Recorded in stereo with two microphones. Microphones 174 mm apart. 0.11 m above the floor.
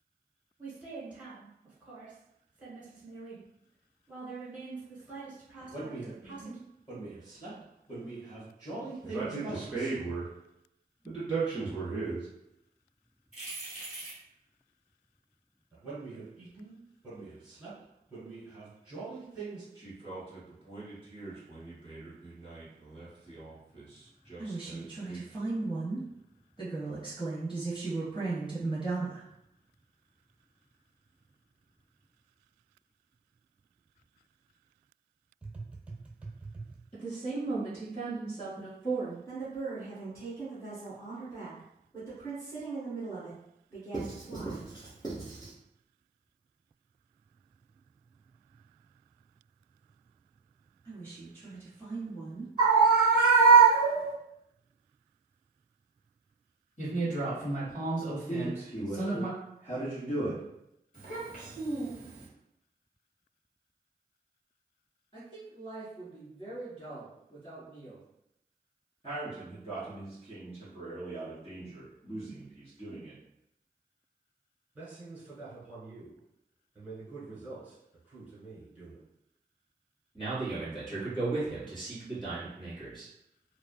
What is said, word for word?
"We stay in town, of course," said Missus Neely, "while there remains the slightest prospect of prosecute." When we have slept, when we have jolly things. I think the spade were. The deductions were his. When we have eaten, when we have slept, when we have jolly things. She felt at the point of tears when he bade her good night and left the office. Just I wish you'd try to find one, the girl exclaimed as if she were praying to the Madonna. At the same moment he found himself in a forum. And the bird, having taken the vessel on her back, with the prince sitting in the middle of it, began to fly. I wish you'd try to find one. Give me a drop from my palms, O Phoenix, son of my... How did you do it? Puppy. I think life would be very dull without meal. Harrington had gotten his king temporarily out of danger, losing a piece doing it. Blessings for that upon you, and may the good results accrue to me, Doom. Now the young inventor could go with him to seek the diamond makers.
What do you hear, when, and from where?
0.6 s a woman speaking: 5° right (ahead or behind), 1.3 m
5.6 s a man speaking: 20° left (ahead or behind), 1.6 m
9.0 s a man speaking: 5° right (ahead or behind), 1.3 m
13.3 s keys jangling: 40° left (ahead or behind), 1.5 m
15.7 s a man speaking: 5° right (ahead or behind), 1.4 m
19.8 s a man speaking: 35° left (ahead or behind), 1.4 m
24.4 s a woman speaking: 25° left (ahead or behind), 1.6 m
35.4 s tapping: 5° right (ahead or behind), 0.5 m
36.9 s a woman speaking: 35° left (ahead or behind), 1.3 m
39.3 s a woman speaking: 15° left (ahead or behind), 1.3 m
43.9 s writing: 25° left (ahead or behind), 1.0 m
50.9 s a woman speaking: 15° left (ahead or behind), 1.6 m
52.6 s a scream: 40° left (ahead or behind), 2.0 m
56.8 s a man speaking: 45° left (ahead or behind), 2.0 m
58.3 s a man speaking: 40° left (ahead or behind), 1.8 m
60.9 s a child speaking: 55° left (ahead or behind), 1.8 m
65.1 s a man speaking: 30° left (ahead or behind), 1.6 m
69.0 s a man speaking: 35° left (ahead or behind), 1.3 m
74.8 s a man speaking: 10° right (ahead or behind), 1.3 m
80.2 s a man speaking: 25° left (ahead or behind), 1.9 m